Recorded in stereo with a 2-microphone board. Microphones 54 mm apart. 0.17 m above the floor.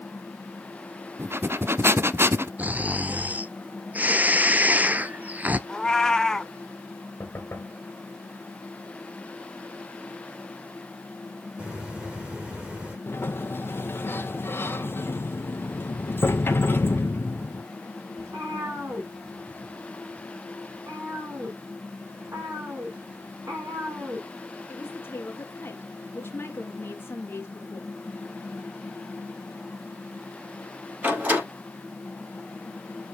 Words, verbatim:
Which Michael made some days before.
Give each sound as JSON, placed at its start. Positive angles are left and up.
{"t": 1.2, "sound": "breathing", "side_deg": -50, "distance_m": 0.6}
{"t": 2.6, "sound": "snoring", "side_deg": -30, "distance_m": 0.5}
{"t": 5.7, "sound": "a cat meowing", "side_deg": 10, "distance_m": 0.7}
{"t": 7.2, "sound": "knocking", "side_deg": 45, "distance_m": 1.9}
{"t": 11.6, "sound": "a hiss", "side_deg": -20, "distance_m": 3.5}
{"t": 13.1, "sound": "a sliding door", "side_deg": 45, "distance_m": 1.0}
{"t": 18.2, "sound": "a cat meowing", "side_deg": -70, "distance_m": 4.5}
{"t": 24.7, "sound": "a woman speaking", "side_deg": 45, "distance_m": 1.7}
{"t": 31.0, "sound": "a door slam", "side_deg": -35, "distance_m": 4.5}